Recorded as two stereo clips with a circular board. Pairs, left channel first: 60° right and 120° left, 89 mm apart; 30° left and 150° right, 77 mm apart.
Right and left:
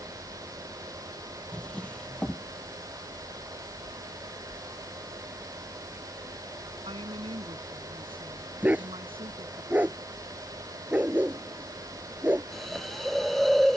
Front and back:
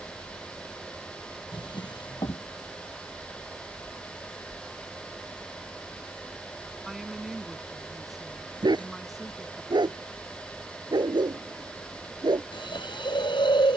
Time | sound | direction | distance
1.5 | a drawer | 15° left | ?
6.8 | a woman speaking | 125° left | ?
8.6 | a dog barking | 165° right | ?
12.5 | a hiss | 30° left | ?